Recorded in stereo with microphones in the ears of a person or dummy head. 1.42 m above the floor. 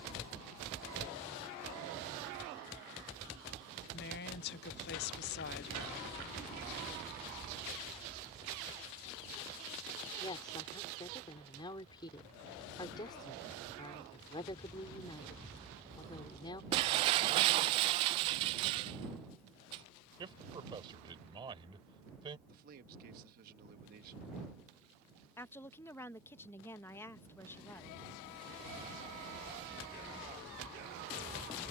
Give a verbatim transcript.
Marion took a place beside her. Yes, sometimes better than now repeated. Our destinies are irrevocably united, although we now... If the professor didn't mind, think... The flames gave sufficient illumination. After looking around the kitchen again, I asked where she was.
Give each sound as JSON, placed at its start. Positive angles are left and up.
{"t": 3.9, "sound": "a woman speaking", "side_deg": 60}
{"t": 10.2, "sound": "a woman speaking", "side_deg": 25}
{"t": 16.7, "sound": "breaking glass", "side_deg": -25}
{"t": 20.2, "sound": "a man speaking", "side_deg": -25}
{"t": 22.5, "sound": "a man speaking", "side_deg": -55}
{"t": 25.4, "sound": "a woman speaking", "side_deg": 15}